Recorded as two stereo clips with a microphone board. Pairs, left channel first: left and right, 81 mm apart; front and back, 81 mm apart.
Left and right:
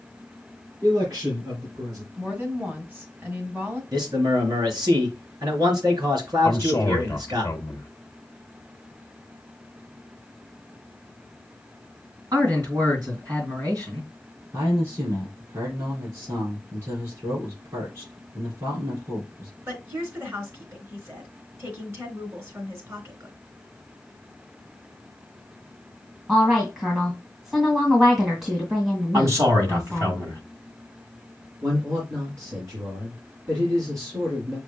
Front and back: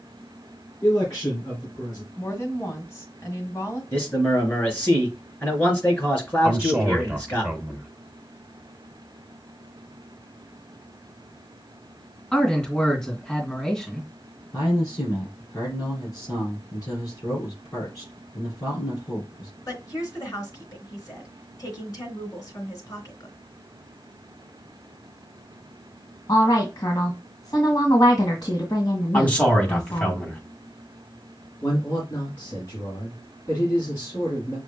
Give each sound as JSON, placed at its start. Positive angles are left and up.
{"t": 0.8, "sound": "a man speaking", "azimuth_deg": -50, "distance_m": 3.5}
{"t": 2.2, "sound": "a woman speaking", "azimuth_deg": -35, "distance_m": 1.8}
{"t": 3.9, "sound": "a man speaking", "azimuth_deg": -65, "distance_m": 3.0}
{"t": 6.4, "sound": "a man speaking", "azimuth_deg": 100, "distance_m": 1.1}
{"t": 12.3, "sound": "a man speaking", "azimuth_deg": -75, "distance_m": 2.5}
{"t": 14.5, "sound": "a man speaking", "azimuth_deg": -40, "distance_m": 4.5}
{"t": 19.7, "sound": "a woman speaking", "azimuth_deg": -40, "distance_m": 3.0}
{"t": 26.3, "sound": "a woman speaking", "azimuth_deg": -15, "distance_m": 2.0}
{"t": 29.1, "sound": "a man speaking", "azimuth_deg": -60, "distance_m": 2.0}
{"t": 31.6, "sound": "a man speaking", "azimuth_deg": -45, "distance_m": 2.0}